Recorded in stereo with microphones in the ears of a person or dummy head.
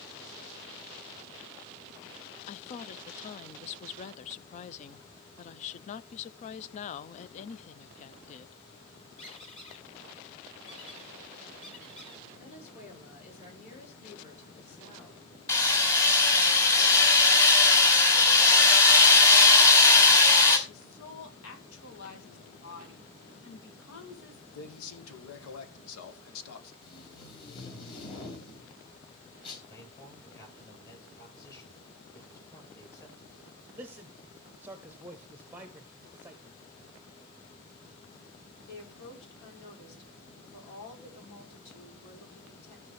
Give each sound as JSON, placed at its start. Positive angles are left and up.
{"t": 2.5, "sound": "a woman speaking", "side_deg": 40, "distance_m": 0.6}
{"t": 9.2, "sound": "a squeak", "side_deg": 35, "distance_m": 2.5}
{"t": 12.4, "sound": "a woman speaking", "side_deg": 40, "distance_m": 5.5}
{"t": 15.5, "sound": "hammering", "side_deg": 15, "distance_m": 2.5}
{"t": 20.7, "sound": "a woman speaking", "side_deg": 75, "distance_m": 3.0}
{"t": 24.5, "sound": "a man speaking", "side_deg": 80, "distance_m": 1.7}
{"t": 26.8, "sound": "tape being pulled", "side_deg": 25, "distance_m": 5.0}
{"t": 29.7, "sound": "a man speaking", "side_deg": 20, "distance_m": 9.5}
{"t": 33.8, "sound": "a man speaking", "side_deg": -10, "distance_m": 0.8}
{"t": 38.7, "sound": "a woman speaking", "side_deg": 65, "distance_m": 5.0}